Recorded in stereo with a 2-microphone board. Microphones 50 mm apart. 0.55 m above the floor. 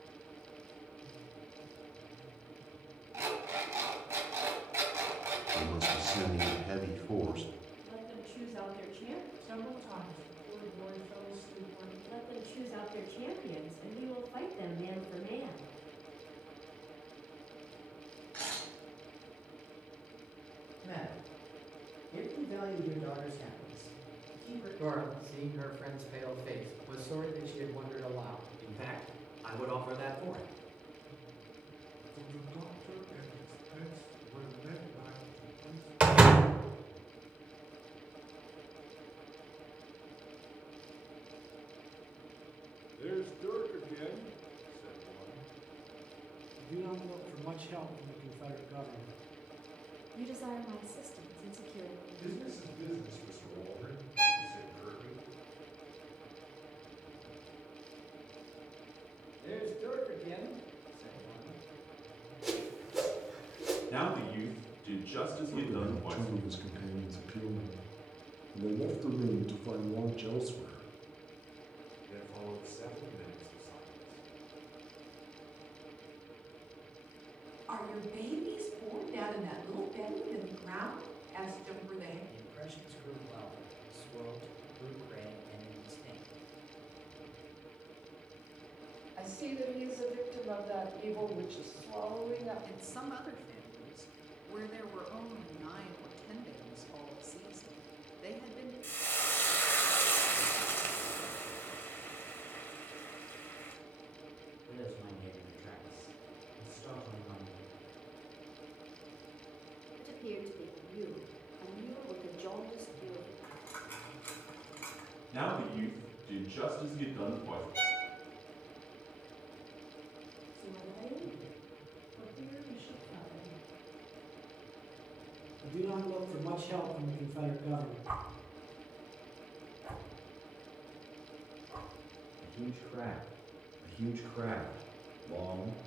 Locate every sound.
3.1 s an alarm clock: 70° right (ahead or behind), 1.7 m
5.5 s a man speaking: 10° right (ahead or behind), 0.9 m
7.8 s a woman speaking: 15° left (ahead or behind), 1.2 m
9.4 s a woman speaking: 40° right (ahead or behind), 2 m
12.0 s a woman speaking: 65° left (ahead or behind), 2.5 m
18.3 s a camera shutter: 35° left (ahead or behind), 2.5 m
20.8 s a man speaking: 70° left (ahead or behind), 2.5 m
24.8 s a man speaking: 35° right (ahead or behind), 1.4 m
28.6 s a man speaking: centre (ahead or behind), 2 m
32.1 s a man speaking: 40° right (ahead or behind), 1.0 m
36.0 s a door slam: 25° right (ahead or behind), 1.1 m
43.0 s a man speaking: 30° left (ahead or behind), 0.9 m
46.6 s a man speaking: 30° right (ahead or behind), 0.8 m
50.1 s a woman speaking: 15° right (ahead or behind), 0.9 m
52.2 s a man speaking: 15° left (ahead or behind), 2.5 m
54.2 s a violin: 25° left (ahead or behind), 3 m
59.4 s a man speaking: 40° left (ahead or behind), 1.3 m
62.4 s a whoosh: 5° right (ahead or behind), 1.1 m
63.9 s a man speaking: 45° left (ahead or behind), 1.8 m
65.5 s a man speaking: 10° right (ahead or behind), 1.1 m
72.1 s a man speaking: 40° left (ahead or behind), 2 m
77.7 s a woman speaking: 40° right (ahead or behind), 2.5 m
82.3 s a man speaking: centre (ahead or behind), 1.5 m
89.2 s a woman speaking: 30° right (ahead or behind), 2.5 m
92.7 s a woman speaking: 10° left (ahead or behind), 0.8 m
98.8 s frying: 45° left (ahead or behind), 0.7 m
104.7 s a woman speaking: 50° left (ahead or behind), 2.5 m
110.0 s a woman speaking: 30° left (ahead or behind), 1.1 m
113.4 s a dropped coin: 45° left (ahead or behind), 1.0 m
115.3 s a man speaking: 20° left (ahead or behind), 3 m
117.7 s a violin: 55° left (ahead or behind), 2 m
120.5 s a woman speaking: 45° left (ahead or behind), 3 m
125.6 s a man speaking: 30° right (ahead or behind), 1.3 m
128.1 s a whoosh: 45° right (ahead or behind), 1.6 m
132.4 s a man speaking: 25° right (ahead or behind), 2 m
133.8 s a man speaking: 55° right (ahead or behind), 1.7 m